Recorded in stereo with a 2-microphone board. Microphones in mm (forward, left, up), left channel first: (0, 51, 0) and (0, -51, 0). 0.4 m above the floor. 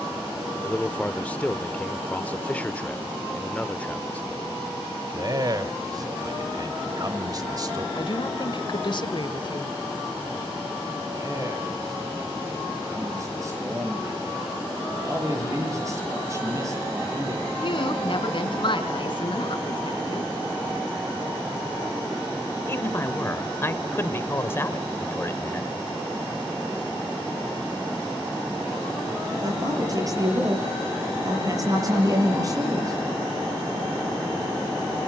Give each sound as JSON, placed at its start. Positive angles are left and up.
{"t": 0.6, "sound": "a man speaking", "side_deg": 15, "distance_m": 0.8}
{"t": 5.1, "sound": "a man speaking", "side_deg": -40, "distance_m": 1.5}
{"t": 8.0, "sound": "a woman speaking", "side_deg": 50, "distance_m": 1.3}
{"t": 11.1, "sound": "a man speaking", "side_deg": -30, "distance_m": 9.5}
{"t": 17.6, "sound": "a woman speaking", "side_deg": 55, "distance_m": 4.0}
{"t": 22.7, "sound": "a man speaking", "side_deg": 25, "distance_m": 2.0}
{"t": 29.3, "sound": "a man speaking", "side_deg": -35, "distance_m": 8.0}